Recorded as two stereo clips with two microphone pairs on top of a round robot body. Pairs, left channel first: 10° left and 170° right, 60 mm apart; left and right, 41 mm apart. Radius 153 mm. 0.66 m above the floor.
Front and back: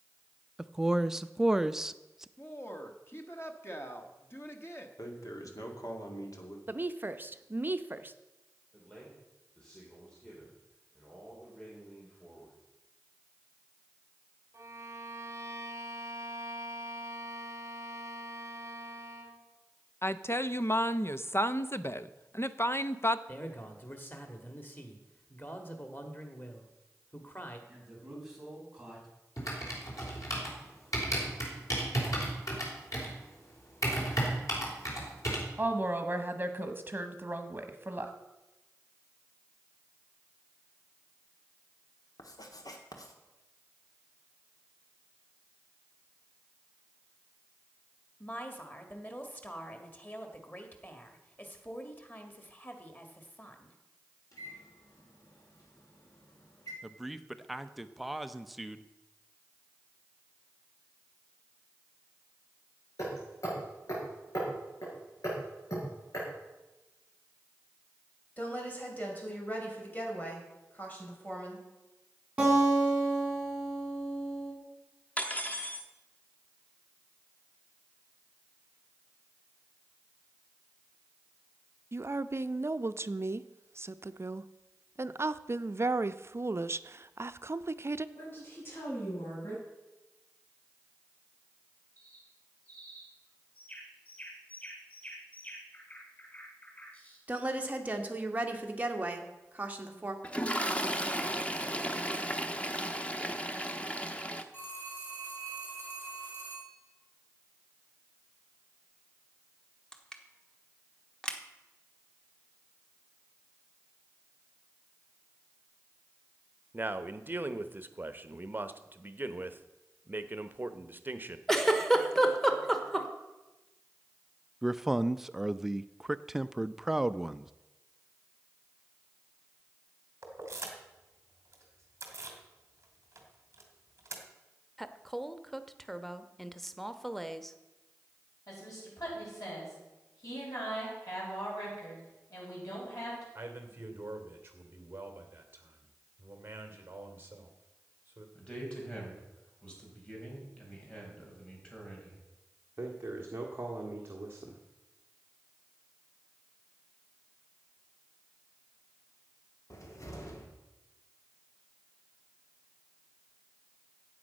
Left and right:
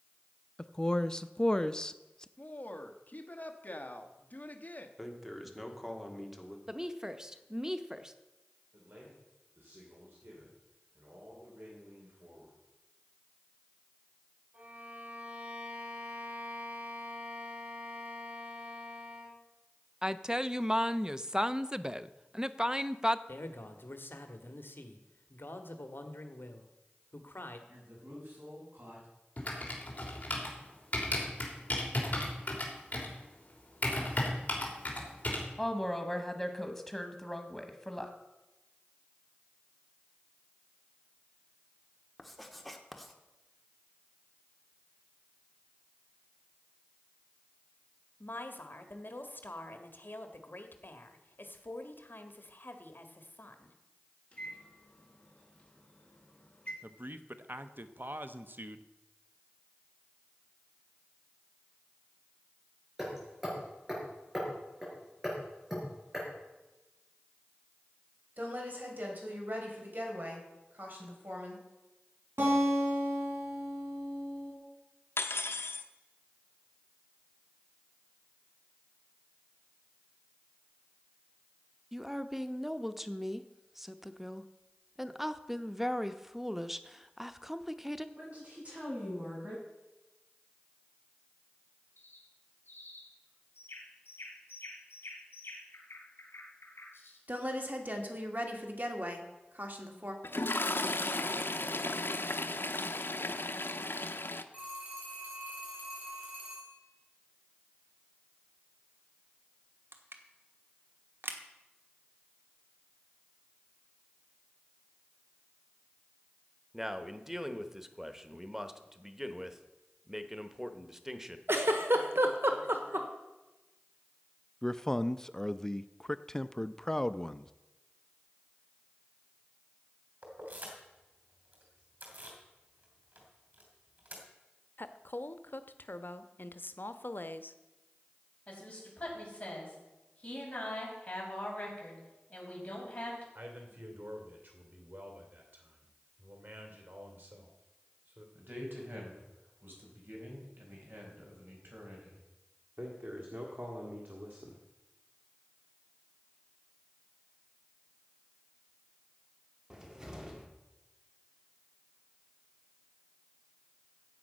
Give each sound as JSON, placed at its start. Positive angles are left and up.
{"t": 0.6, "sound": "a woman speaking", "azimuth_deg": 140, "distance_m": 0.6}
{"t": 2.4, "sound": "a woman speaking", "azimuth_deg": 60, "distance_m": 1.3}
{"t": 5.0, "sound": "a man speaking", "azimuth_deg": 0, "distance_m": 2.5}
{"t": 6.7, "sound": "a woman speaking", "azimuth_deg": -160, "distance_m": 0.9}
{"t": 8.7, "sound": "a man speaking", "azimuth_deg": -70, "distance_m": 3.5}
{"t": 14.5, "sound": "a violin", "azimuth_deg": -135, "distance_m": 1.9}
{"t": 20.0, "sound": "a woman speaking", "azimuth_deg": -20, "distance_m": 0.8}
{"t": 23.3, "sound": "a man speaking", "azimuth_deg": 70, "distance_m": 1.6}
{"t": 27.7, "sound": "a man speaking", "azimuth_deg": -85, "distance_m": 6.0}
{"t": 29.4, "sound": "typing on a keyboard", "azimuth_deg": 45, "distance_m": 3.5}
{"t": 35.6, "sound": "a woman speaking", "azimuth_deg": 175, "distance_m": 1.3}
{"t": 42.2, "sound": "writing", "azimuth_deg": 5, "distance_m": 1.4}
{"t": 48.2, "sound": "a woman speaking", "azimuth_deg": 70, "distance_m": 1.8}
{"t": 54.3, "sound": "a microwave", "azimuth_deg": 30, "distance_m": 3.0}
{"t": 56.8, "sound": "a man speaking", "azimuth_deg": -90, "distance_m": 0.8}
{"t": 63.0, "sound": "hammering", "azimuth_deg": -10, "distance_m": 6.0}
{"t": 68.4, "sound": "a woman speaking", "azimuth_deg": -50, "distance_m": 3.5}
{"t": 72.4, "sound": "a guitar", "azimuth_deg": -100, "distance_m": 5.5}
{"t": 75.2, "sound": "cutlery clinking", "azimuth_deg": 80, "distance_m": 0.8}
{"t": 81.9, "sound": "a woman speaking", "azimuth_deg": -175, "distance_m": 0.7}
{"t": 88.2, "sound": "a woman speaking", "azimuth_deg": -40, "distance_m": 6.5}
{"t": 92.0, "sound": "a bird", "azimuth_deg": 70, "distance_m": 2.5}
{"t": 97.3, "sound": "a woman speaking", "azimuth_deg": -115, "distance_m": 1.9}
{"t": 100.2, "sound": "a toilet flushing", "azimuth_deg": 85, "distance_m": 0.8}
{"t": 104.5, "sound": "a phone ringing", "azimuth_deg": -35, "distance_m": 5.0}
{"t": 109.9, "sound": "crushing", "azimuth_deg": -65, "distance_m": 1.2}
{"t": 116.7, "sound": "a man speaking", "azimuth_deg": -165, "distance_m": 1.1}
{"t": 121.5, "sound": "a giggle", "azimuth_deg": -75, "distance_m": 1.2}
{"t": 124.6, "sound": "a man speaking", "azimuth_deg": 145, "distance_m": 0.5}
{"t": 130.2, "sound": "keys jangling", "azimuth_deg": -130, "distance_m": 2.5}
{"t": 134.8, "sound": "a woman speaking", "azimuth_deg": 105, "distance_m": 0.9}
{"t": 138.5, "sound": "a woman speaking", "azimuth_deg": 35, "distance_m": 6.0}
{"t": 143.3, "sound": "a man speaking", "azimuth_deg": -120, "distance_m": 2.5}
{"t": 148.3, "sound": "a man speaking", "azimuth_deg": -60, "distance_m": 4.5}
{"t": 152.8, "sound": "a man speaking", "azimuth_deg": -120, "distance_m": 1.6}
{"t": 159.7, "sound": "a cupboard door", "azimuth_deg": -15, "distance_m": 2.0}